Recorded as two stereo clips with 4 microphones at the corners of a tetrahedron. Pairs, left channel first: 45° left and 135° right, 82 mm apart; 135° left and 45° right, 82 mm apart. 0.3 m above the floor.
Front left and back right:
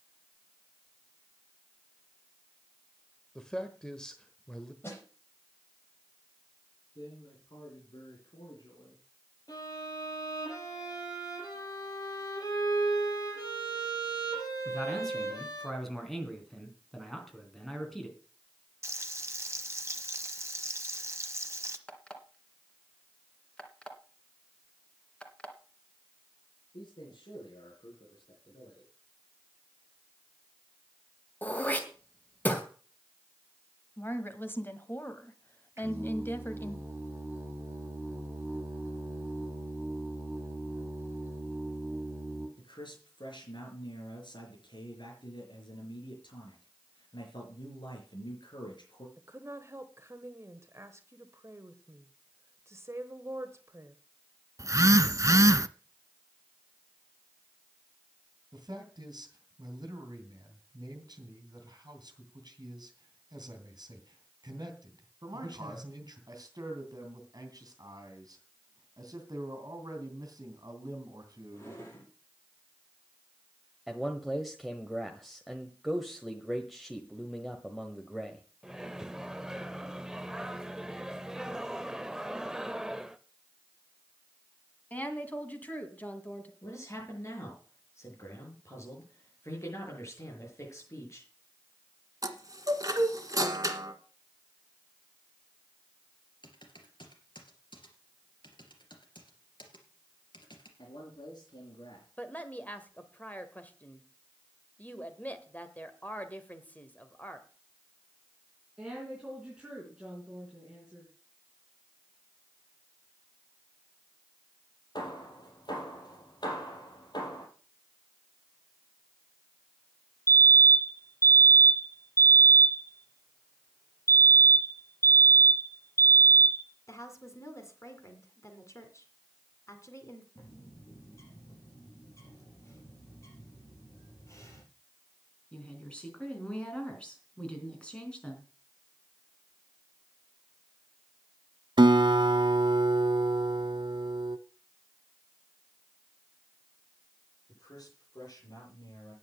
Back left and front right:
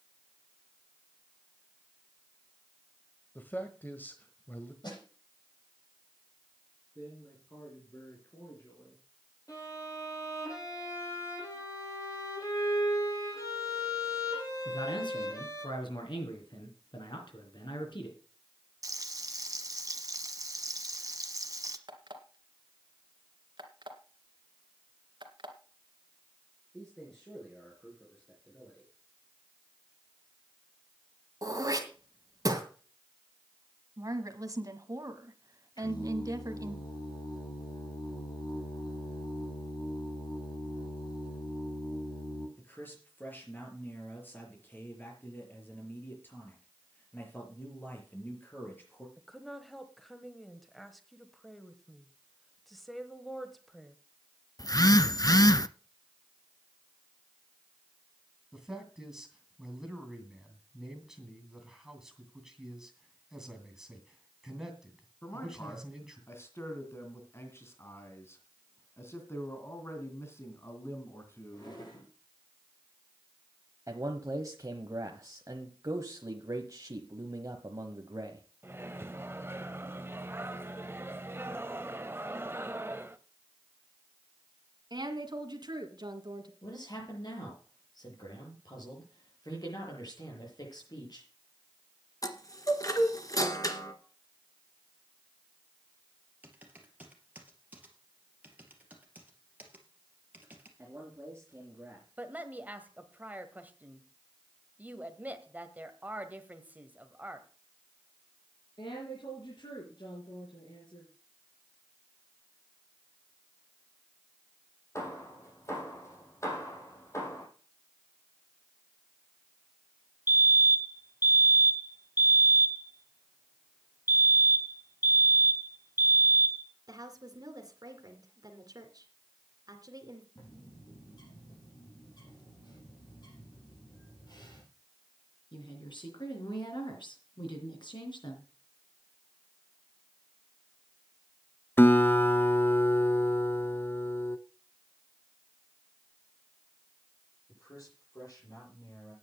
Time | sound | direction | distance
3.4 | a man speaking | 120° left | 1.2 m
4.8 | a snare drum | 105° left | 9 m
7.0 | a man speaking | 80° left | 3.5 m
9.5 | a violin | 90° left | 7 m
14.7 | a man speaking | 135° left | 3.5 m
18.8 | frying | 80° right | 1.2 m
21.9 | an alarm clock | 30° right | 2.0 m
26.7 | a man speaking | 50° left | 4.5 m
31.4 | throat clearing | 20° right | 2.5 m
34.0 | a woman speaking | 15° right | 1.5 m
35.8 | singing | 165° left | 4.5 m
42.6 | a man speaking | 70° left | 5 m
49.2 | a woman speaking | 135° right | 1.2 m
54.6 | a phone buzzing | 175° left | 0.5 m
58.5 | a man speaking | 130° right | 2 m
65.2 | a man speaking | 170° right | 2.5 m
71.5 | a drawer | 105° left | 6.5 m
73.9 | a man speaking | 45° right | 1.3 m
78.6 | a microwave | 60° right | 0.8 m
84.9 | a woman speaking | 25° right | 2 m
86.6 | a man speaking | 100° left | 7 m
92.2 | a chime | straight behind | 1.6 m
96.4 | typing on a keyboard | 25° left | 3 m
100.8 | a man speaking | 25° left | 3.5 m
102.2 | a man speaking | 5° right | 1.6 m
108.8 | a woman speaking | 145° left | 4 m
115.0 | hammering | 80° left | 4 m
120.3 | a fire alarm | 5° left | 2.5 m
126.9 | a woman speaking | 5° right | 2.5 m
130.3 | a bird | 100° left | 5 m
135.5 | a woman speaking | 125° left | 4 m
141.8 | a guitar | 160° right | 0.7 m
147.5 | a man speaking | 90° left | 8 m